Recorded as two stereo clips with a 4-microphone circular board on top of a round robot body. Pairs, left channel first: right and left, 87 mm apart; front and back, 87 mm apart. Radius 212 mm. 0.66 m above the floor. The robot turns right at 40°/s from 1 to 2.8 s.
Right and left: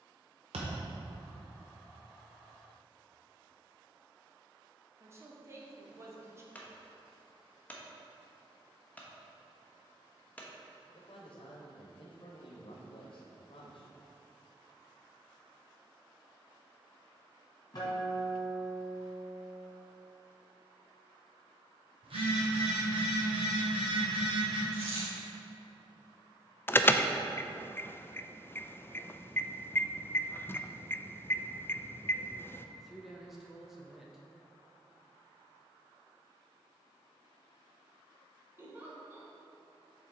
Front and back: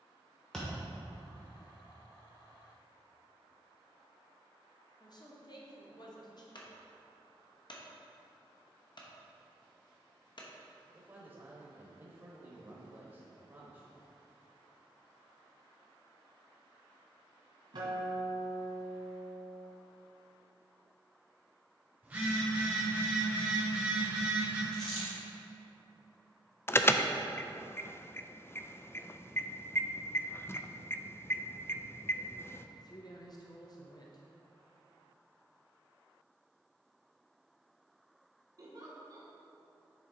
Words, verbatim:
Until faking it wasn't a choice. You'll find this island an infernally rough place, I promise you. Two guys, tools, and rent.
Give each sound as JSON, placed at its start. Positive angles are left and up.
{"t": 0.5, "sound": "a thud", "azimuth_deg": 85, "distance_m": 0.8}
{"t": 5.0, "sound": "a woman speaking", "azimuth_deg": 30, "distance_m": 1.4}
{"t": 6.5, "sound": "a clunk", "azimuth_deg": -20, "distance_m": 1.2}
{"t": 10.9, "sound": "a man speaking", "azimuth_deg": -115, "distance_m": 1.1}
{"t": 17.7, "sound": "a guitar", "azimuth_deg": -145, "distance_m": 1.4}
{"t": 22.0, "sound": "a phone buzzing", "azimuth_deg": 105, "distance_m": 1.7}
{"t": 24.7, "sound": "a dropped coin", "azimuth_deg": 85, "distance_m": 2.0}
{"t": 26.7, "sound": "an alarm", "azimuth_deg": -45, "distance_m": 0.6}
{"t": 32.8, "sound": "a man speaking", "azimuth_deg": 5, "distance_m": 0.9}
{"t": 38.6, "sound": "a giggle", "azimuth_deg": 145, "distance_m": 1.4}